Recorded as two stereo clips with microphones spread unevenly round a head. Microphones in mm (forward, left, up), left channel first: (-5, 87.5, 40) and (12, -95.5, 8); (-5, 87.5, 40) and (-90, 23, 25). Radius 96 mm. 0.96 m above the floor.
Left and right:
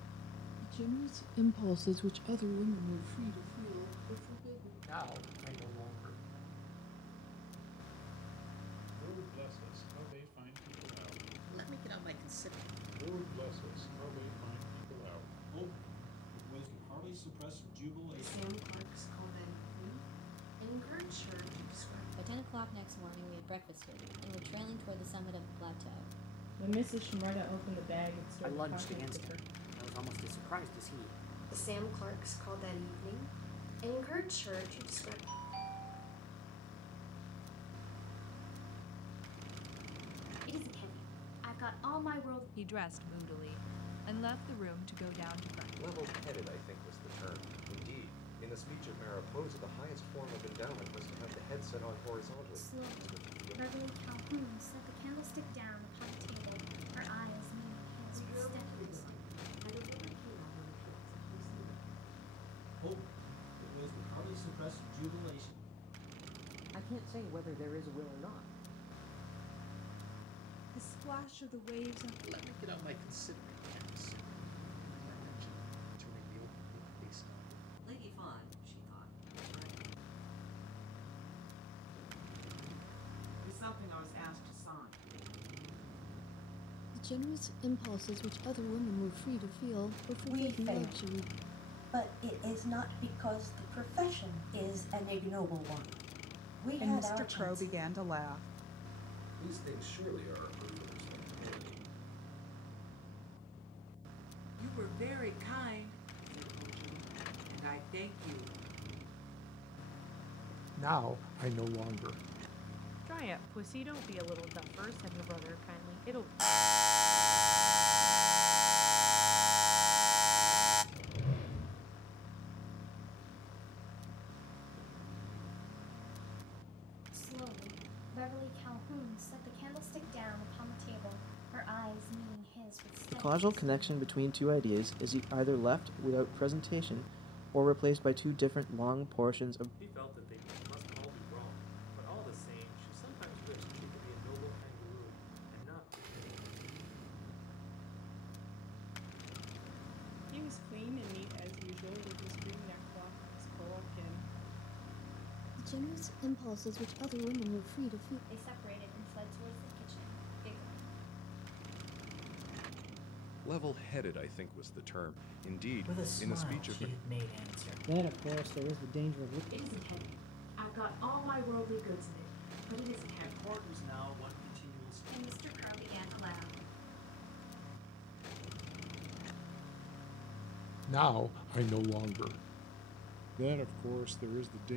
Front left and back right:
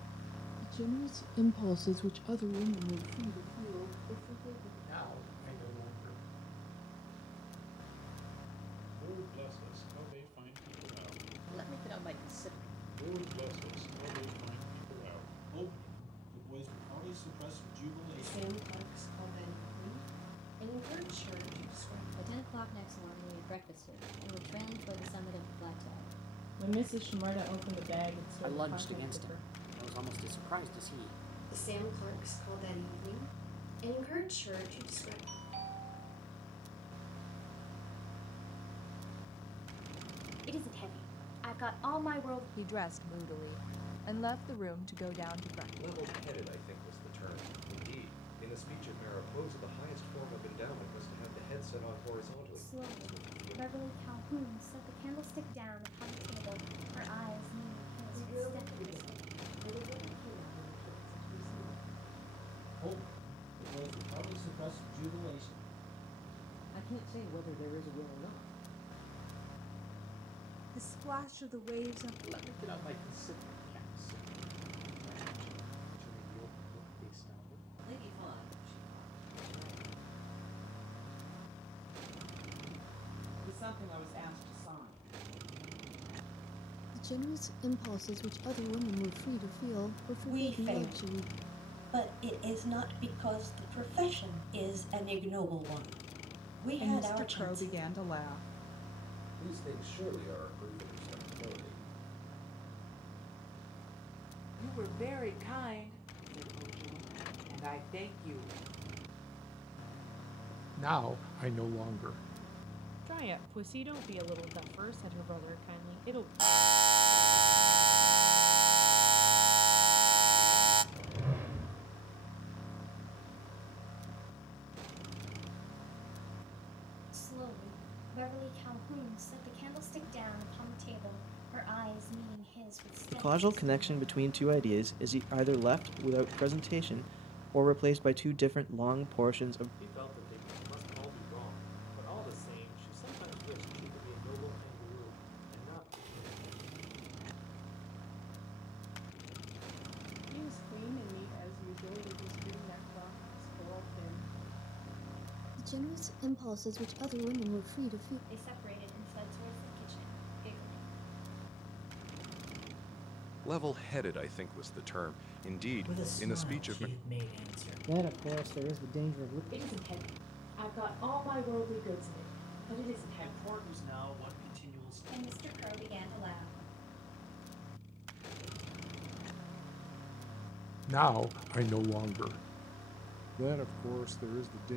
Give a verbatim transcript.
Jimmy's impulses, which other women would free to feel, were forbidden. Now, I no longer. Lord bless us, how they find people out. Let me get out my consider. Lord bless us, how they find people out. Opening, it was the party suppressive jubilation. Sam Parks called in and encouraged her to swim. By ten o'clock next morning, we had breakfast here, and were trailing toward the summit of the plateau. When Missus Shimarda opened the bag, it I lunged against her. I was almost as surprised as he. The Sam Clarks called that evening and encouraged her to describe. It isn't heavy. I've got all my world. He dressed moodily and left the room to go down to breakfast. Level-headed, I think, was the term. Indeed, in the speech of Mariposa, the highest form of endowment was to have the head set on horizontally. Slowly, Beverly Calhoun set the candlestick down upon the table, her eyes moving towards the step. Hope it was the party suppressive jubilation. I can't say whether there is a will or not. The splash of the waves on. Let me get out my considering caps. Imagine to reveal what they started. Lady Fawn, she thought. It was something I was asked to sign. The generous impulses which other women were free to feel were forbidden luxury. But it is not because the profession is an ignoble one. We and had Mister Crow began to laugh. These things surely are a proof of their sincerity. You were very kind, and I thank you. Now I no longer. Try it, pussy. Don't be a little duffer, said her brother kindly. It'll. Slowly, Beverly Calhoun set the candlestick down upon the table, her eyes meeting his with the causal connection between two ideas is either left without presentation or replaced by two different long portions of. He felt that they must all be wrong, but all the same, she sometimes wished she could be a noble kangaroo and not. He was clean and neat as usual, with his green neckcloth, his full pin. The generous impulses which other women were free to feel. They separated and fled towards the kitchen, giggling. Level-headed, I think, was the term. Indeed, in the speech of. She made answer. That, of course, there is the danger of looking. It isn't heavy. I've got all my worldly goods in it, but it isn't heavy. Court was now one continual. And Mister Crow began to laugh. Now I no longer. That, of course, there is the danger.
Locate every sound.
0.6 s a woman speaking: 95° left, 1.7 m; by 4.7 s 75° right, 4 m
4.8 s a man speaking: 15° left, 5 m
8.9 s a man speaking: 130° right, 4.5 m
11.5 s a man speaking: 55° right, 1.4 m
12.9 s a man speaking: 150° right, 3.5 m
15.5 s a man speaking: 140° right, 7 m
18.2 s a woman speaking: 105° right, 5 m
22.2 s a woman speaking: 25° right, 1.7 m
26.6 s a woman speaking: 125° right, 1.6 m
28.4 s a man speaking: 170° left, 1.9 m
31.5 s a woman speaking: 15° left, 5 m
35.3 s a doorbell: 150° right, 5 m
40.5 s a woman speaking: 115° left, 3 m
42.6 s a woman speaking: 100° left, 0.8 m
45.8 s a man speaking: 20° left, 3.5 m
52.5 s a woman speaking: 70° right, 2.5 m
58.1 s a woman speaking: 90° right, 4.5 m
62.8 s a man speaking: 80° right, 6 m
66.7 s a man speaking: 10° right, 1.9 m
70.8 s a woman speaking: 155° left, 1.6 m
72.2 s a man speaking: 45° right, 1.8 m
77.8 s a man speaking: 100° right, 6 m
83.4 s a woman speaking: 75° right, 6 m
87.0 s a woman speaking: 40° left, 0.7 m
90.2 s a woman speaking: 155° right, 5.5 m
96.8 s a woman speaking: 20° right, 0.9 m
99.4 s a man speaking: 65° right, 5 m
104.6 s a woman speaking: 60° right, 3 m
110.8 s a man speaking: 90° right, 0.9 m
113.1 s a woman speaking: 170° right, 1.0 m
116.4 s a buzzer: 165° right, 0.6 m
120.9 s a whoosh: 145° left, 1.9 m
127.1 s a woman speaking: 150° right, 5 m
133.1 s a man speaking: 145° right, 0.6 m
139.8 s a man speaking: 60° left, 3 m
145.9 s a splash: 130° right, 2.5 m
150.3 s a woman speaking: 30° right, 1.9 m
155.6 s a woman speaking: 170° left, 1.3 m
158.3 s a woman speaking: 145° right, 5.5 m
163.4 s a man speaking: 135° left, 0.6 m
165.9 s a man speaking: 10° left, 4 m
167.9 s a man speaking: 105° right, 1.0 m
169.5 s a woman speaking: 70° right, 5.5 m
173.2 s a man speaking: 140° right, 6.5 m
175.1 s a woman speaking: 95° right, 5.5 m
180.9 s a man speaking: 85° left, 0.8 m
183.4 s a man speaking: 100° right, 0.6 m